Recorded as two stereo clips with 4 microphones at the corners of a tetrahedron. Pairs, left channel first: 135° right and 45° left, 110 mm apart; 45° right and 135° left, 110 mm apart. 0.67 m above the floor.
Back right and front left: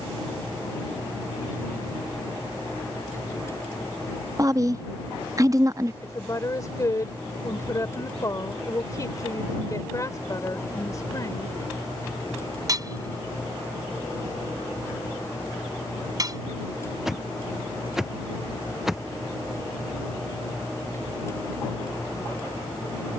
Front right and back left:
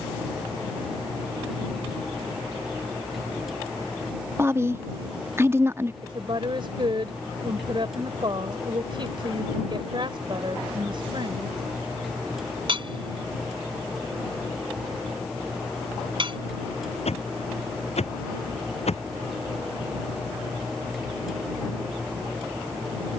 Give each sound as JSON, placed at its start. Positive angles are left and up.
{"t": 4.4, "sound": "a woman speaking", "azimuth_deg": 85}
{"t": 6.0, "sound": "a woman speaking", "azimuth_deg": 170}
{"t": 12.7, "sound": "hammering", "azimuth_deg": 100}
{"t": 17.1, "sound": "a whoosh", "azimuth_deg": -40}